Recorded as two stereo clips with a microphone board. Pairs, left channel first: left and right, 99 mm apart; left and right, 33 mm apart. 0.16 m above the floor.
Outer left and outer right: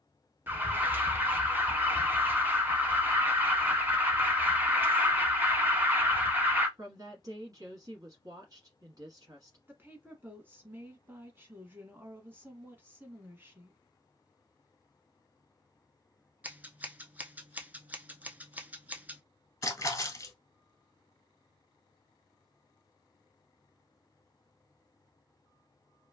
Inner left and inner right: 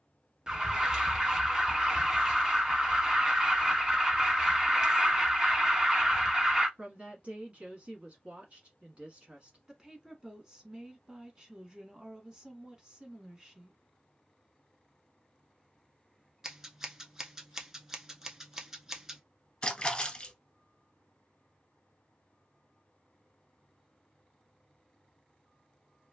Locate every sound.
0.5 s an alarm: 20° right (ahead or behind), 0.9 m
6.8 s a woman speaking: 40° right (ahead or behind), 1.3 m
9.7 s a woman speaking: 20° right (ahead or behind), 1.2 m
16.4 s scissors: 15° right (ahead or behind), 0.6 m
19.6 s a splash: 30° left (ahead or behind), 0.7 m